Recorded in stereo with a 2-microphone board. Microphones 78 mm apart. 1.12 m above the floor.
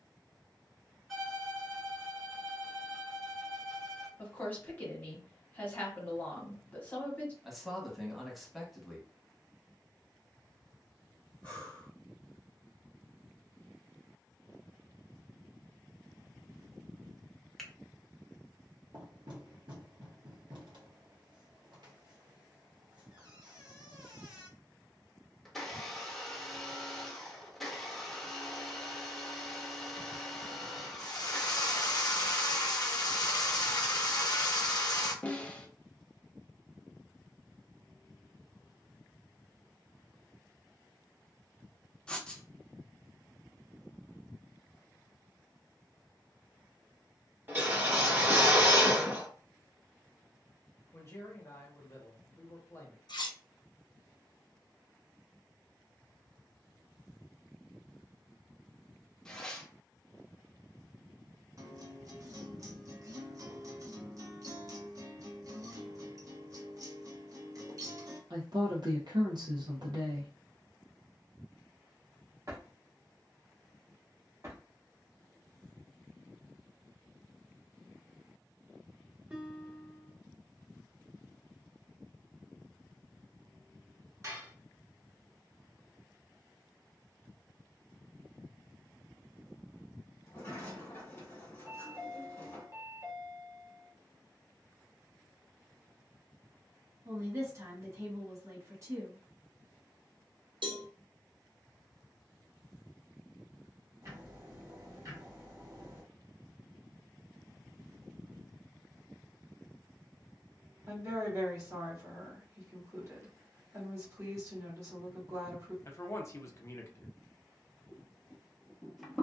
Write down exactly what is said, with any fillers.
Of course, Pickaninny has happened along, but some of it... I saw the thing unexpectedly. Jerry and I were little, we were playing. I thought of the occurrences of the day. Only this time the table was laid for two. I'm very, very sorry for her, he concluded, and was pleased to notice a look of glad approval. And for once he was communicative.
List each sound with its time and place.
1.1 s a violin: 5° left (ahead or behind), 1.2 m
4.2 s a woman speaking: 25° left (ahead or behind), 1.4 m
7.4 s a man speaking: centre (ahead or behind), 1.0 m
11.4 s breathing: 20° left (ahead or behind), 1.2 m
17.6 s a finger snap: 5° left (ahead or behind), 0.7 m
18.9 s knocking: 70° right (ahead or behind), 0.9 m
25.4 s a blender: centre (ahead or behind), 0.7 m
31.0 s a drill: 50° left (ahead or behind), 0.9 m
35.2 s a snare drum: 15° left (ahead or behind), 0.5 m
42.1 s writing: 15° left (ahead or behind), 0.5 m
47.5 s a whoosh: 30° right (ahead or behind), 1.0 m
50.9 s a man speaking: 35° left (ahead or behind), 1.0 m
53.1 s cutlery clinking: 65° left (ahead or behind), 0.6 m
59.2 s tearing paper: 10° left (ahead or behind), 0.7 m
61.6 s a guitar: 45° right (ahead or behind), 0.6 m
68.3 s a woman speaking: 60° right (ahead or behind), 0.6 m
72.5 s a drawer: 40° right (ahead or behind), 0.9 m
79.3 s a guitar: 20° right (ahead or behind), 0.8 m
84.2 s dishes clattering: 45° right (ahead or behind), 0.9 m
90.3 s a sliding door: 30° left (ahead or behind), 1.4 m
91.6 s a chime: 40° right (ahead or behind), 1.4 m
97.0 s a woman speaking: 40° right (ahead or behind), 1.5 m
100.6 s a cowbell: 85° right, 0.7 m
104.0 s ticking: 45° right (ahead or behind), 1.3 m
110.9 s a woman speaking: 40° right (ahead or behind), 1.3 m
115.8 s a man speaking: 40° left (ahead or behind), 0.6 m
117.9 s footsteps: 10° right (ahead or behind), 1.3 m; by 119.2 s 5° right (ahead or behind), 1.1 m